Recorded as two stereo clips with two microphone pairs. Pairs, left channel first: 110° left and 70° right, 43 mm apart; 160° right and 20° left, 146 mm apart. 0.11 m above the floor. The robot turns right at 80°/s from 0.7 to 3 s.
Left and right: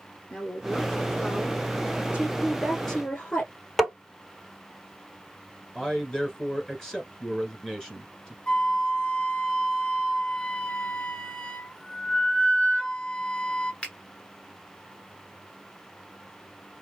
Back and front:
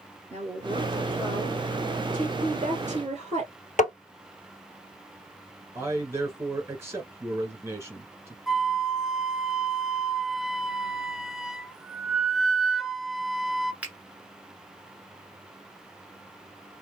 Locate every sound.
0.3 s a woman speaking: 25° left, 1.7 m; by 1.6 s 95° left, 1.7 m
2.1 s a woman speaking: 20° right, 2.5 m; by 3.5 s 50° left, 2.5 m
3.8 s tapping: 165° right, 1.4 m
5.8 s a man speaking: 60° left, 1.3 m
8.5 s a flute: 110° left, 0.6 m
13.8 s a finger snap: 95° left, 1.5 m